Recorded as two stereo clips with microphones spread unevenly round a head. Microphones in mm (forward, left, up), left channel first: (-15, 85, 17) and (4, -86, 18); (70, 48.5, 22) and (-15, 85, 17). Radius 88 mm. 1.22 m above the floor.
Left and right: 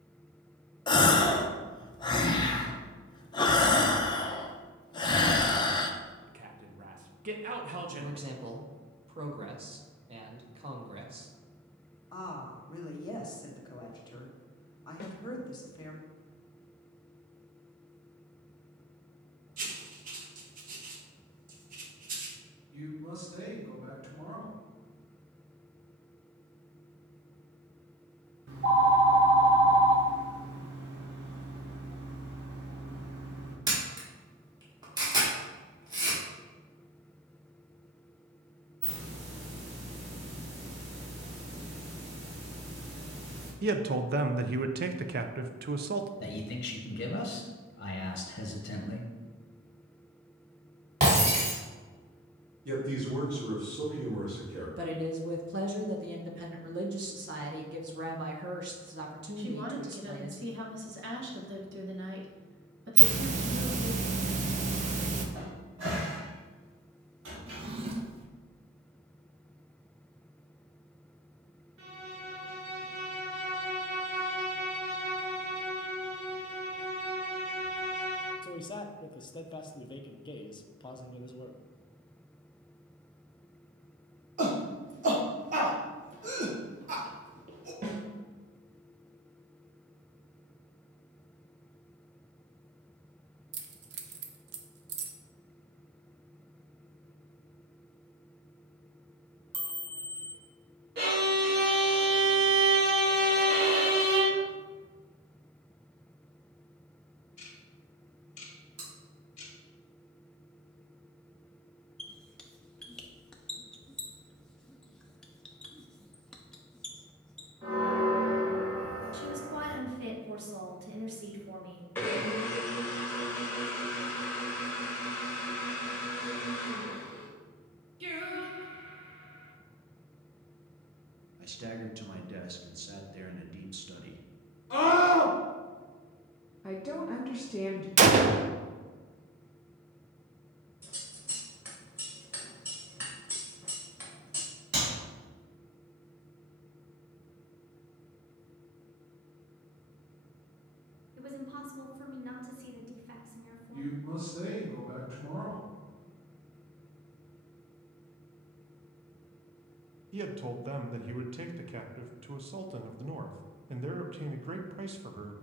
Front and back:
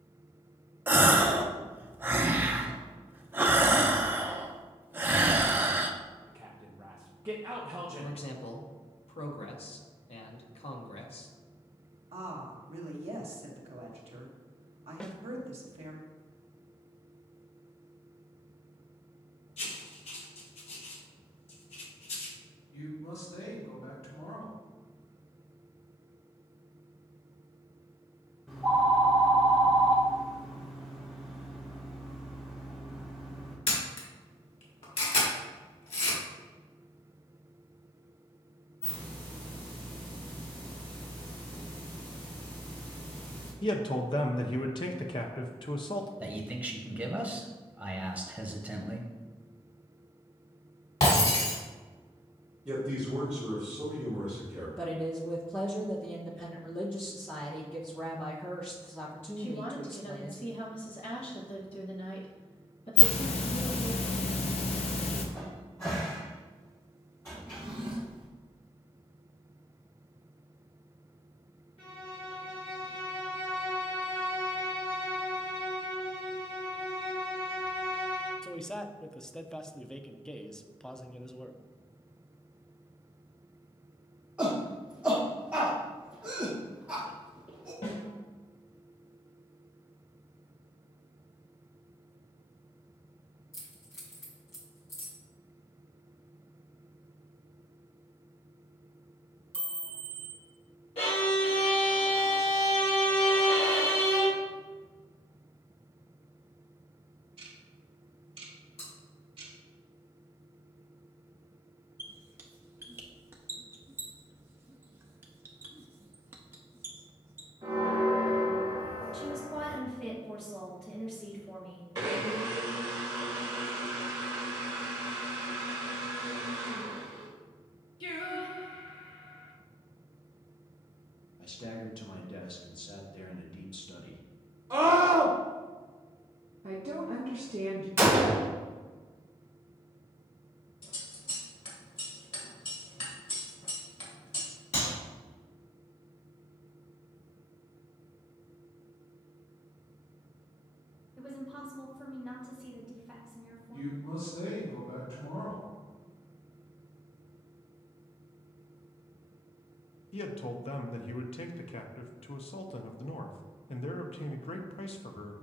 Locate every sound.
0.9 s a gasp: 125° left, 0.6 m
6.3 s a man speaking: 130° right, 0.8 m
8.0 s a man speaking: 25° right, 0.9 m
12.1 s a woman speaking: 165° left, 1.2 m
15.0 s a snare drum: 60° left, 0.7 m
19.6 s writing: 40° right, 1.0 m
22.7 s a man speaking: 30° right, 2.5 m
28.5 s a phone ringing: 110° right, 1.2 m
33.7 s a camera shutter: 15° right, 1.7 m
38.8 s a hiss: 60° right, 2 m
43.6 s a man speaking: 65° right, 0.6 m
46.2 s a man speaking: 90° left, 0.9 m
51.0 s breaking glass: 30° right, 2.5 m
52.6 s a man speaking: 125° right, 1.6 m
54.8 s a woman speaking: 100° right, 1.3 m
59.4 s a woman speaking: 65° right, 1.3 m
63.0 s a hiss: 35° right, 0.7 m
65.3 s a cupboard door: 100° right, 2.0 m
67.5 s a drawer: 140° right, 0.6 m
71.8 s a violin: 85° right, 1.8 m
78.4 s a man speaking: 60° left, 0.6 m
84.4 s a shout: 125° right, 1.2 m
87.8 s a snare drum: 40° right, 1.6 m
93.5 s keys jangling: 95° right, 0.7 m
99.5 s a chime: 160° right, 1.5 m
101.0 s a violin: 50° right, 2.0 m
107.4 s ticking: 145° left, 1.8 m
108.8 s chewing: 65° right, 3 m
112.0 s a squeak: straight behind, 0.5 m
117.6 s a bell: 145° right, 2.5 m
119.1 s a woman speaking: 110° right, 1.5 m
122.0 s a blender: 165° left, 1.1 m
128.0 s singing: 35° right, 0.8 m
131.4 s a man speaking: 65° right, 0.9 m
134.7 s a scream: 115° left, 0.9 m
136.6 s a woman speaking: 170° right, 0.8 m
138.0 s a gunshot: 130° right, 0.5 m
140.8 s scissors: 5° right, 1.7 m
144.7 s a clap: 50° right, 2.5 m
151.2 s a woman speaking: 120° right, 1.2 m
153.7 s a man speaking: 30° right, 2.5 m
160.1 s a man speaking: 25° right, 0.7 m